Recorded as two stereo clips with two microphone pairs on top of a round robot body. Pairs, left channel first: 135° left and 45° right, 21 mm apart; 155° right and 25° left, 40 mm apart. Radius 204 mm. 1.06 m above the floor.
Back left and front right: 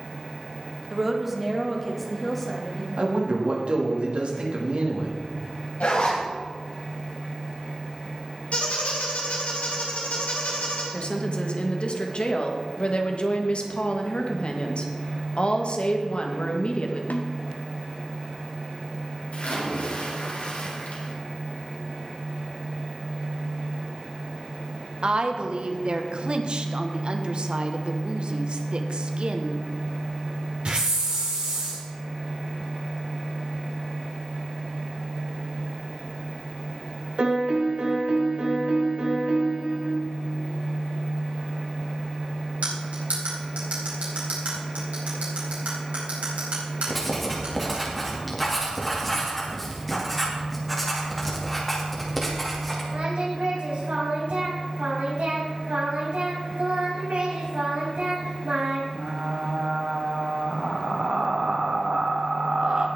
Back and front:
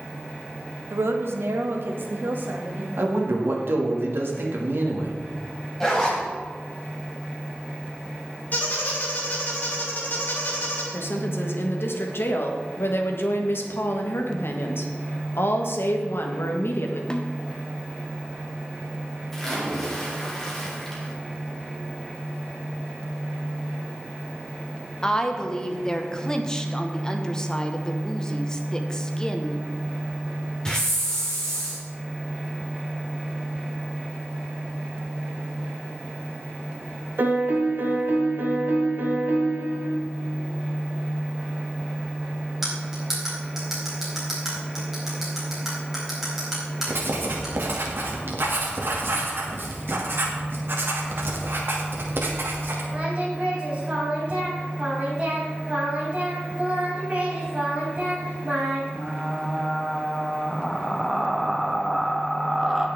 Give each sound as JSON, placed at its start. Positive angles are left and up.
{"t": 0.9, "sound": "a woman speaking", "azimuth_deg": 30, "distance_m": 1.5}
{"t": 3.0, "sound": "a man speaking", "azimuth_deg": -5, "distance_m": 2.0}
{"t": 5.8, "sound": "a zipper", "azimuth_deg": 120, "distance_m": 3.0}
{"t": 8.5, "sound": "a squeak", "azimuth_deg": 155, "distance_m": 2.5}
{"t": 10.9, "sound": "a woman speaking", "azimuth_deg": 175, "distance_m": 1.5}
{"t": 17.1, "sound": "a snare drum", "azimuth_deg": 130, "distance_m": 0.5}
{"t": 19.3, "sound": "a splash", "azimuth_deg": 120, "distance_m": 2.5}
{"t": 25.0, "sound": "a woman speaking", "azimuth_deg": -85, "distance_m": 1.4}
{"t": 30.6, "sound": "a hiss", "azimuth_deg": -85, "distance_m": 1.5}
{"t": 37.2, "sound": "a piano", "azimuth_deg": -10, "distance_m": 1.5}
{"t": 42.6, "sound": "cutlery clinking", "azimuth_deg": -60, "distance_m": 4.5}
{"t": 46.9, "sound": "writing", "azimuth_deg": 50, "distance_m": 2.5}
{"t": 52.9, "sound": "singing", "azimuth_deg": -40, "distance_m": 3.5}
{"t": 59.0, "sound": "frying", "azimuth_deg": -60, "distance_m": 1.4}